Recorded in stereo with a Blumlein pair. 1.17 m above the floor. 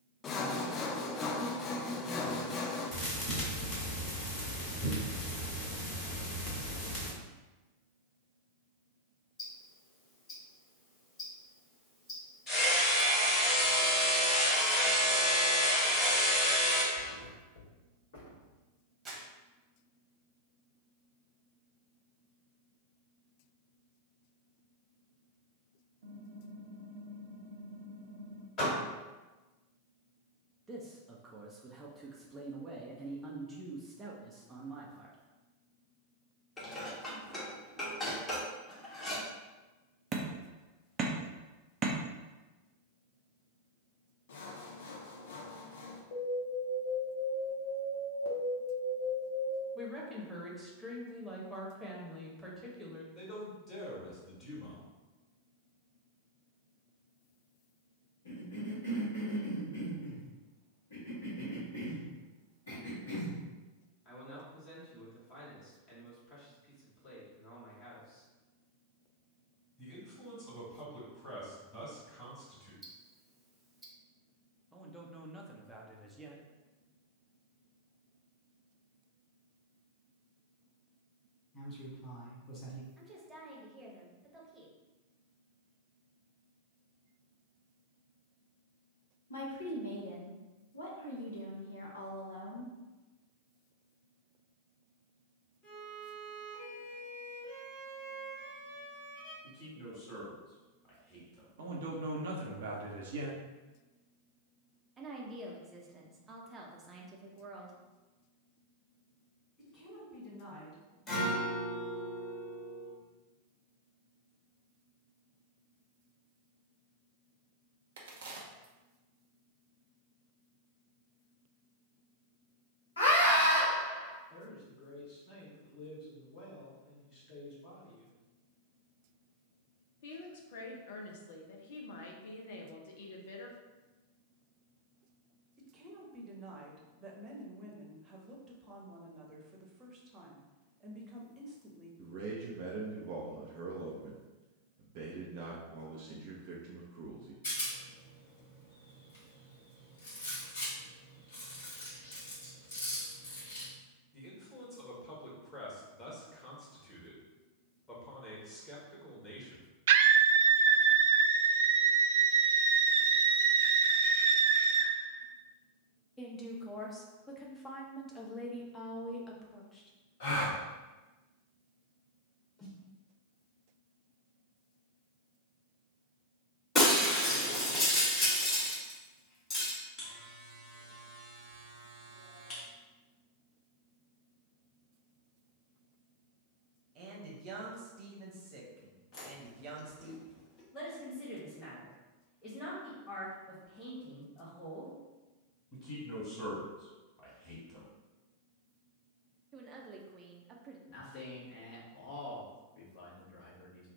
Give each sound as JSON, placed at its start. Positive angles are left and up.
{"t": 0.2, "sound": "sawing", "azimuth_deg": 25, "distance_m": 0.5}
{"t": 2.9, "sound": "a thud", "azimuth_deg": 35, "distance_m": 1.8}
{"t": 9.4, "sound": "ticking", "azimuth_deg": 25, "distance_m": 1.9}
{"t": 12.5, "sound": "hammering", "azimuth_deg": 30, "distance_m": 1.9}
{"t": 16.9, "sound": "a thud", "azimuth_deg": 55, "distance_m": 1.5}
{"t": 19.1, "sound": "crumpling", "azimuth_deg": -20, "distance_m": 1.2}
{"t": 26.0, "sound": "typing on a keyboard", "azimuth_deg": -70, "distance_m": 0.7}
{"t": 28.6, "sound": "a door slam", "azimuth_deg": 30, "distance_m": 1.8}
{"t": 30.7, "sound": "a man speaking", "azimuth_deg": -10, "distance_m": 0.6}
{"t": 36.6, "sound": "dishes clattering", "azimuth_deg": 20, "distance_m": 1.2}
{"t": 40.1, "sound": "hammering", "azimuth_deg": -25, "distance_m": 0.7}
{"t": 44.3, "sound": "sawing", "azimuth_deg": 60, "distance_m": 0.5}
{"t": 46.1, "sound": "an alarm", "azimuth_deg": 45, "distance_m": 0.9}
{"t": 49.8, "sound": "a woman speaking", "azimuth_deg": 0, "distance_m": 1.2}
{"t": 53.1, "sound": "a man speaking", "azimuth_deg": 25, "distance_m": 1.7}
{"t": 58.2, "sound": "a cough", "azimuth_deg": 70, "distance_m": 1.3}
{"t": 64.0, "sound": "a man speaking", "azimuth_deg": 40, "distance_m": 1.6}
{"t": 69.8, "sound": "a man speaking", "azimuth_deg": 25, "distance_m": 2.0}
{"t": 72.8, "sound": "ticking", "azimuth_deg": -10, "distance_m": 0.9}
{"t": 74.7, "sound": "a man speaking", "azimuth_deg": -5, "distance_m": 0.8}
{"t": 81.5, "sound": "a man speaking", "azimuth_deg": 25, "distance_m": 2.0}
{"t": 83.0, "sound": "a woman speaking", "azimuth_deg": -15, "distance_m": 1.1}
{"t": 89.3, "sound": "a woman speaking", "azimuth_deg": 70, "distance_m": 1.1}
{"t": 95.6, "sound": "a violin", "azimuth_deg": 30, "distance_m": 1.4}
{"t": 99.4, "sound": "a man speaking", "azimuth_deg": 35, "distance_m": 1.8}
{"t": 101.6, "sound": "a man speaking", "azimuth_deg": -60, "distance_m": 0.8}
{"t": 105.0, "sound": "a woman speaking", "azimuth_deg": -20, "distance_m": 0.8}
{"t": 109.6, "sound": "a woman speaking", "azimuth_deg": 20, "distance_m": 2.0}
{"t": 111.1, "sound": "a guitar", "azimuth_deg": 25, "distance_m": 1.5}
{"t": 118.0, "sound": "a crack", "azimuth_deg": -65, "distance_m": 0.8}
{"t": 123.0, "sound": "a scream", "azimuth_deg": 65, "distance_m": 1.7}
{"t": 124.3, "sound": "a man speaking", "azimuth_deg": 40, "distance_m": 1.6}
{"t": 130.0, "sound": "a woman speaking", "azimuth_deg": 55, "distance_m": 0.7}
{"t": 135.6, "sound": "a woman speaking", "azimuth_deg": -25, "distance_m": 1.0}
{"t": 142.0, "sound": "a man speaking", "azimuth_deg": -45, "distance_m": 0.6}
{"t": 147.4, "sound": "a rattle", "azimuth_deg": 65, "distance_m": 1.7}
{"t": 154.1, "sound": "a man speaking", "azimuth_deg": 20, "distance_m": 1.4}
{"t": 159.9, "sound": "a scream", "azimuth_deg": -55, "distance_m": 0.5}
{"t": 166.2, "sound": "a woman speaking", "azimuth_deg": 15, "distance_m": 0.9}
{"t": 170.2, "sound": "a gasp", "azimuth_deg": 50, "distance_m": 1.0}
{"t": 172.6, "sound": "a snare drum", "azimuth_deg": 5, "distance_m": 1.2}
{"t": 176.8, "sound": "breaking glass", "azimuth_deg": 20, "distance_m": 1.9}
{"t": 180.0, "sound": "a buzzer", "azimuth_deg": 35, "distance_m": 1.2}
{"t": 186.9, "sound": "a man speaking", "azimuth_deg": -35, "distance_m": 1.1}
{"t": 189.1, "sound": "chewing", "azimuth_deg": 40, "distance_m": 1.2}
{"t": 190.7, "sound": "a man speaking", "azimuth_deg": 15, "distance_m": 1.4}
{"t": 195.7, "sound": "a man speaking", "azimuth_deg": 30, "distance_m": 1.9}
{"t": 199.5, "sound": "a woman speaking", "azimuth_deg": -25, "distance_m": 0.8}
{"t": 200.9, "sound": "a man speaking", "azimuth_deg": 45, "distance_m": 1.3}